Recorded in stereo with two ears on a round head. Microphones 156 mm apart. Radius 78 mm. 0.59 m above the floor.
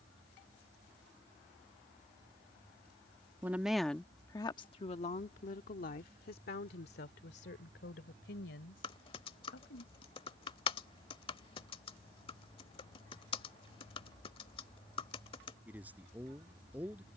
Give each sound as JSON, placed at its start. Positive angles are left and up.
{"t": 3.4, "sound": "a woman speaking", "side_deg": -10}
{"t": 8.8, "sound": "typing on a keyboard", "side_deg": 30}
{"t": 15.7, "sound": "a man speaking", "side_deg": -10}